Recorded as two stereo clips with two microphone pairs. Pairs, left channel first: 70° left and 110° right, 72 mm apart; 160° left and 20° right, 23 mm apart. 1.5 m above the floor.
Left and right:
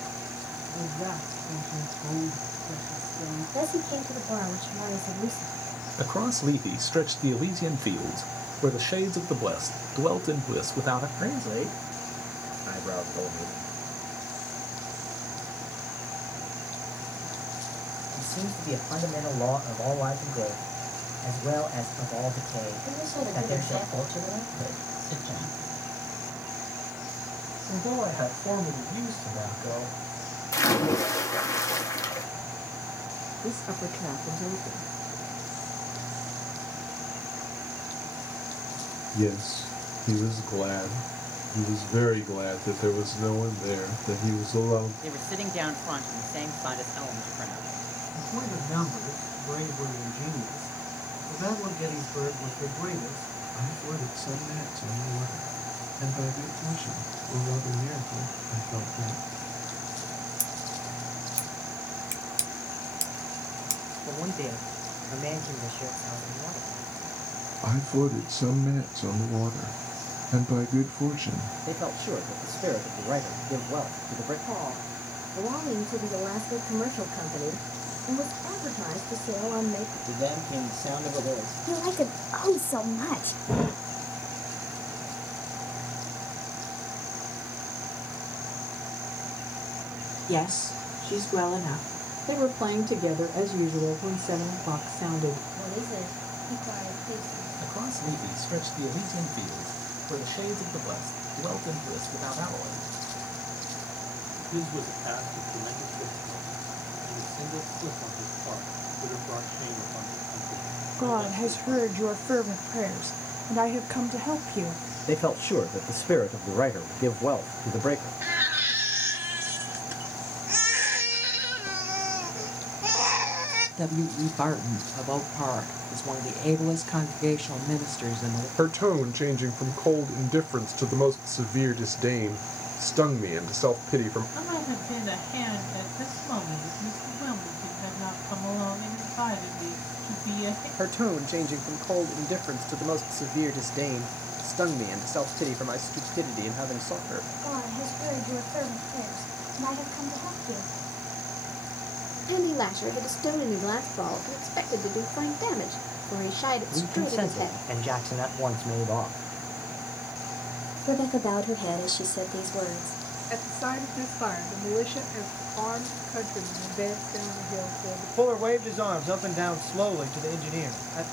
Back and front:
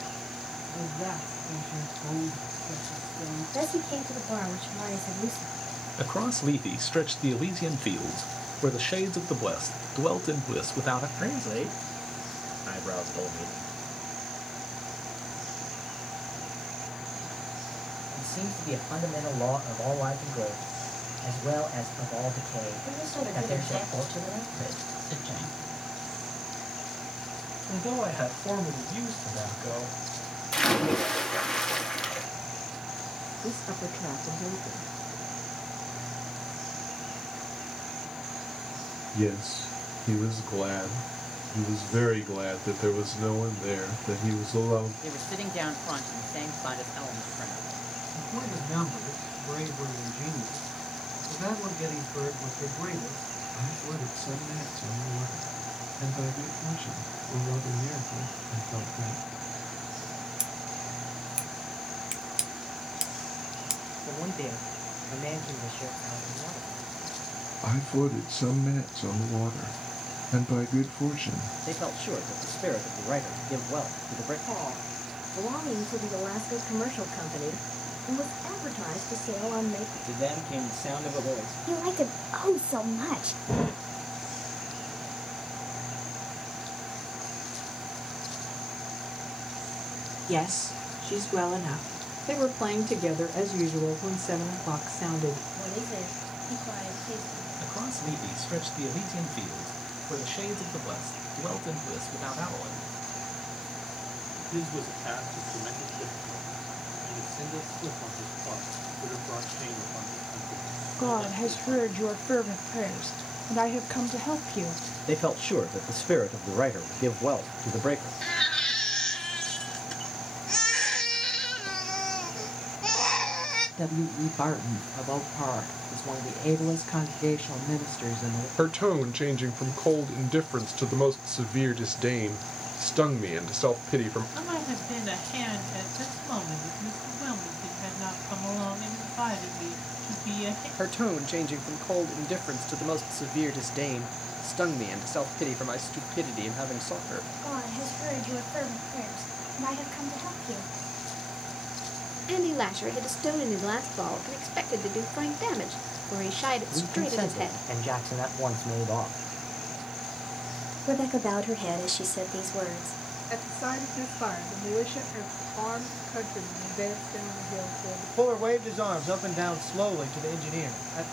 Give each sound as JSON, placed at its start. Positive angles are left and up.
{"t": 0.7, "sound": "a woman speaking", "azimuth_deg": -125, "distance_m": 3.0}
{"t": 3.5, "sound": "a woman speaking", "azimuth_deg": -95, "distance_m": 1.6}
{"t": 6.0, "sound": "a man speaking", "azimuth_deg": -140, "distance_m": 0.9}
{"t": 11.2, "sound": "a man speaking", "azimuth_deg": -90, "distance_m": 2.5}
{"t": 18.1, "sound": "a man speaking", "azimuth_deg": 130, "distance_m": 1.9}
{"t": 22.9, "sound": "a woman speaking", "azimuth_deg": -130, "distance_m": 3.0}
{"t": 27.7, "sound": "a man speaking", "azimuth_deg": -95, "distance_m": 2.5}
{"t": 30.5, "sound": "a splash", "azimuth_deg": 100, "distance_m": 0.7}
{"t": 33.4, "sound": "a woman speaking", "azimuth_deg": 170, "distance_m": 0.6}
{"t": 39.1, "sound": "a man speaking", "azimuth_deg": 65, "distance_m": 0.9}
{"t": 45.0, "sound": "a woman speaking", "azimuth_deg": -175, "distance_m": 0.9}
{"t": 48.1, "sound": "a man speaking", "azimuth_deg": 125, "distance_m": 2.0}
{"t": 53.5, "sound": "a man speaking", "azimuth_deg": 155, "distance_m": 1.4}
{"t": 60.4, "sound": "scissors", "azimuth_deg": -75, "distance_m": 0.9}
{"t": 64.1, "sound": "a man speaking", "azimuth_deg": -170, "distance_m": 1.1}
{"t": 67.6, "sound": "a man speaking", "azimuth_deg": -150, "distance_m": 0.8}
{"t": 71.7, "sound": "a man speaking", "azimuth_deg": -140, "distance_m": 0.9}
{"t": 74.5, "sound": "a woman speaking", "azimuth_deg": -135, "distance_m": 1.7}
{"t": 79.9, "sound": "a man speaking", "azimuth_deg": -85, "distance_m": 2.0}
{"t": 81.7, "sound": "a woman speaking", "azimuth_deg": 10, "distance_m": 0.6}
{"t": 83.5, "sound": "a thud", "azimuth_deg": 155, "distance_m": 1.9}
{"t": 90.3, "sound": "a woman speaking", "azimuth_deg": 80, "distance_m": 1.2}
{"t": 92.3, "sound": "a woman speaking", "azimuth_deg": -100, "distance_m": 1.0}
{"t": 95.5, "sound": "a woman speaking", "azimuth_deg": -110, "distance_m": 3.0}
{"t": 97.6, "sound": "a man speaking", "azimuth_deg": -85, "distance_m": 1.7}
{"t": 104.5, "sound": "a man speaking", "azimuth_deg": -120, "distance_m": 1.6}
{"t": 111.0, "sound": "a woman speaking", "azimuth_deg": -165, "distance_m": 0.8}
{"t": 115.1, "sound": "a man speaking", "azimuth_deg": 120, "distance_m": 0.7}
{"t": 118.2, "sound": "a baby crying", "azimuth_deg": -150, "distance_m": 0.8}
{"t": 123.8, "sound": "a woman speaking", "azimuth_deg": 160, "distance_m": 0.9}
{"t": 128.6, "sound": "a man speaking", "azimuth_deg": -65, "distance_m": 0.6}
{"t": 134.3, "sound": "a woman speaking", "azimuth_deg": 105, "distance_m": 1.6}
{"t": 140.8, "sound": "a man speaking", "azimuth_deg": -115, "distance_m": 0.5}
{"t": 147.4, "sound": "a woman speaking", "azimuth_deg": -105, "distance_m": 2.5}
{"t": 152.3, "sound": "a woman speaking", "azimuth_deg": 60, "distance_m": 0.8}
{"t": 156.7, "sound": "a man speaking", "azimuth_deg": 145, "distance_m": 0.9}
{"t": 160.9, "sound": "a woman speaking", "azimuth_deg": 65, "distance_m": 1.0}
{"t": 163.3, "sound": "a woman speaking", "azimuth_deg": 145, "distance_m": 0.7}
{"t": 168.2, "sound": "a man speaking", "azimuth_deg": -45, "distance_m": 0.7}